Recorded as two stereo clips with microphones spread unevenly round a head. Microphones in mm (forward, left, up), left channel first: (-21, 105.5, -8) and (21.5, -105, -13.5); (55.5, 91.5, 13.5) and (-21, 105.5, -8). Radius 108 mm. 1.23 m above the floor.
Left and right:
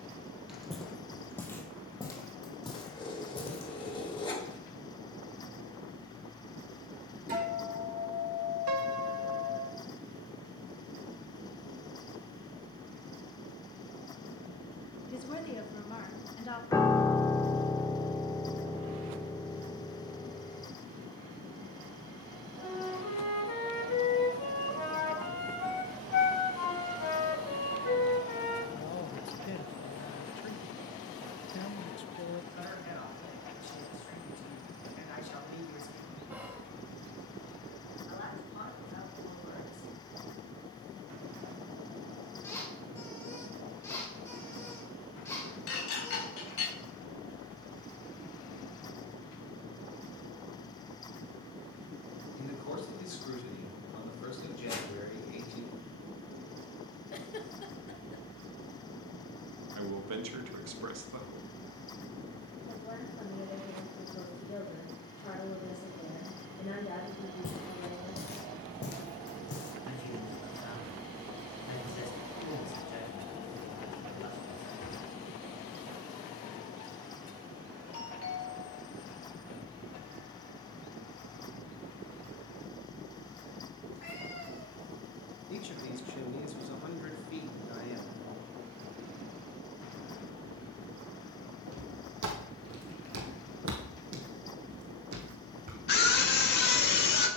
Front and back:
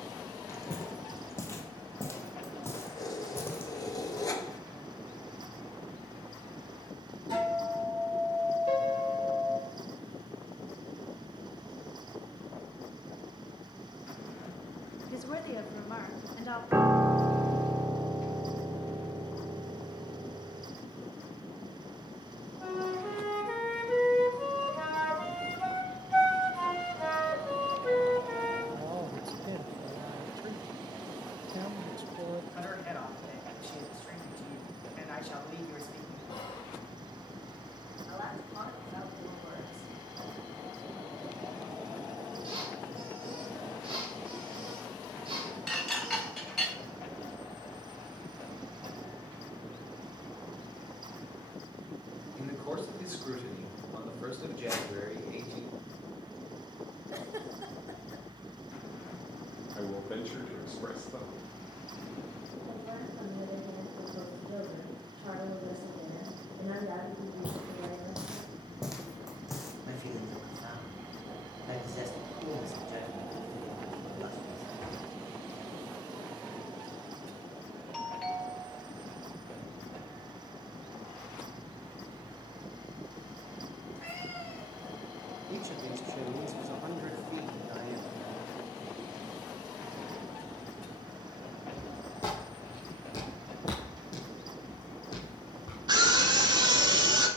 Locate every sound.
0.5 s footsteps: 10° left, 1.9 m; by 3.7 s 45° left, 3 m
2.7 s keys jangling: 30° left, 1.6 m
7.3 s a guitar: 125° right, 4.5 m
8.7 s a piano: 65° right, 0.6 m
15.1 s a woman speaking: 30° left, 1.4 m
16.7 s a piano: 175° left, 0.7 m
22.6 s a flute: 90° left, 5.5 m
28.7 s a man speaking: 140° left, 0.7 m
32.5 s a man speaking: 65° left, 2.5 m
36.3 s whispering: 5° left, 2.5 m
38.1 s a woman speaking: 130° left, 6.5 m
42.4 s a squeak: straight behind, 3.5 m
45.7 s dishes clattering: 75° left, 4 m
52.4 s a man speaking: 100° left, 4.5 m
54.6 s a whoosh: 35° left, 2 m
57.1 s a giggle: 115° left, 1.0 m
59.8 s a man speaking: 95° right, 1.2 m
62.6 s a woman speaking: 160° left, 2.5 m
67.4 s footsteps: 85° left, 1.5 m; by 69.7 s 75° left, 3 m
69.8 s a man speaking: 125° left, 4 m
74.8 s a thud: 120° left, 6 m
77.9 s a doorbell: 80° left, 6 m
84.0 s a cat meowing: 110° left, 6 m
85.5 s a man speaking: 135° left, 1.4 m
91.7 s footsteps: 85° right, 3 m; by 95.8 s 30° right, 3.5 m
95.9 s a scream: 145° left, 2 m